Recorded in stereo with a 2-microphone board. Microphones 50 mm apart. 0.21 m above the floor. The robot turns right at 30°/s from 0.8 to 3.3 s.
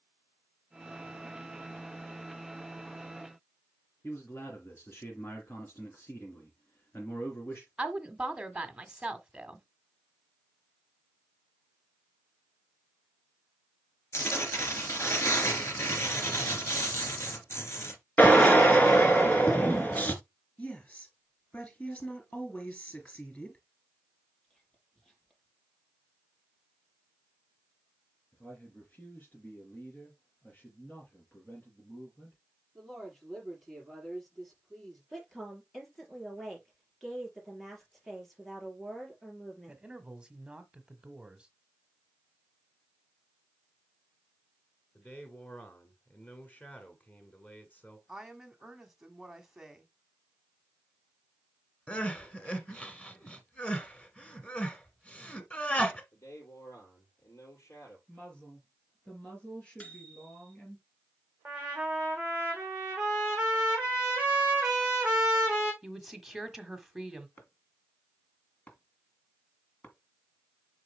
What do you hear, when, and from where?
4.0 s a man speaking: 65° left (ahead or behind), 2.5 m
7.8 s a woman speaking: 15° right (ahead or behind), 1.1 m
14.1 s tearing paper: 70° left (ahead or behind), 2.5 m
18.2 s a drill: 35° left (ahead or behind), 1.9 m
20.6 s a woman speaking: 30° left (ahead or behind), 2.5 m
24.4 s whispering: 10° left (ahead or behind), 5 m
28.3 s a man speaking: 30° left (ahead or behind), 3.5 m
32.8 s a man speaking: centre (ahead or behind), 5.5 m
35.1 s a woman speaking: 5° left (ahead or behind), 5 m
39.7 s a man speaking: 20° right (ahead or behind), 1.1 m
45.0 s a man speaking: 40° left (ahead or behind), 1.9 m
48.1 s a woman speaking: 5° right (ahead or behind), 1.6 m
51.9 s crying: 30° left (ahead or behind), 1.6 m
56.1 s a man speaking: 75° left (ahead or behind), 5 m
58.1 s a woman speaking: 25° left (ahead or behind), 3.5 m
59.8 s a microwave: 25° left (ahead or behind), 2 m
61.5 s a trumpet: 20° right (ahead or behind), 3.5 m
65.8 s a woman speaking: 5° right (ahead or behind), 1.4 m
67.4 s chopping: 30° left (ahead or behind), 2 m